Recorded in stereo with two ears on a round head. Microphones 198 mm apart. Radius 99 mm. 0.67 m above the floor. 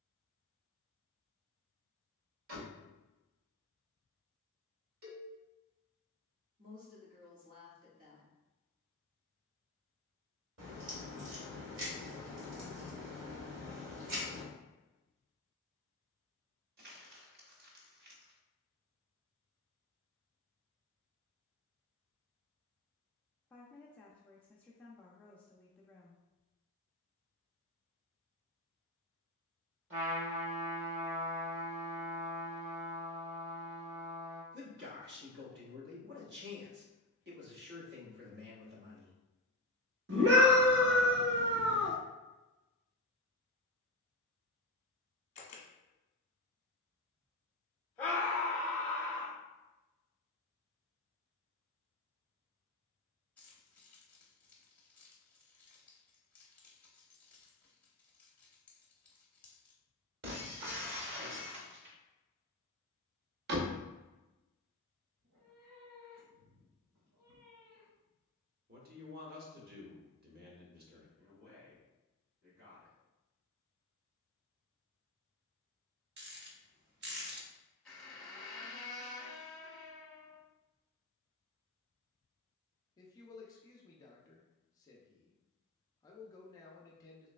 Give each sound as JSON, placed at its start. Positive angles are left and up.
{"t": 2.5, "sound": "a door slam", "side_deg": -65, "distance_m": 1.8}
{"t": 5.0, "sound": "a cowbell", "side_deg": -70, "distance_m": 1.1}
{"t": 6.6, "sound": "a woman speaking", "side_deg": -40, "distance_m": 1.5}
{"t": 10.6, "sound": "a crack", "side_deg": -60, "distance_m": 1.8}
{"t": 16.8, "sound": "crumpling", "side_deg": -45, "distance_m": 0.7}
{"t": 23.5, "sound": "a woman speaking", "side_deg": 5, "distance_m": 0.5}
{"t": 29.9, "sound": "a trumpet", "side_deg": -55, "distance_m": 1.3}
{"t": 34.5, "sound": "a man speaking", "side_deg": -50, "distance_m": 1.2}
{"t": 40.1, "sound": "a scream", "side_deg": -55, "distance_m": 0.9}
{"t": 45.4, "sound": "a camera shutter", "side_deg": 35, "distance_m": 1.1}
{"t": 48.0, "sound": "a scream", "side_deg": 5, "distance_m": 1.1}
{"t": 53.4, "sound": "keys jangling", "side_deg": 5, "distance_m": 0.8}
{"t": 60.2, "sound": "breaking glass", "side_deg": -50, "distance_m": 1.0}
{"t": 63.5, "sound": "a door slam", "side_deg": -50, "distance_m": 0.5}
{"t": 65.2, "sound": "a cat meowing", "side_deg": -85, "distance_m": 1.1}
{"t": 68.7, "sound": "a man speaking", "side_deg": -45, "distance_m": 1.0}
{"t": 71.2, "sound": "a man speaking", "side_deg": -30, "distance_m": 1.5}
{"t": 76.2, "sound": "a rattle", "side_deg": -50, "distance_m": 0.7}
{"t": 77.8, "sound": "a squeak", "side_deg": 0, "distance_m": 0.8}
{"t": 83.0, "sound": "a man speaking", "side_deg": 15, "distance_m": 0.6}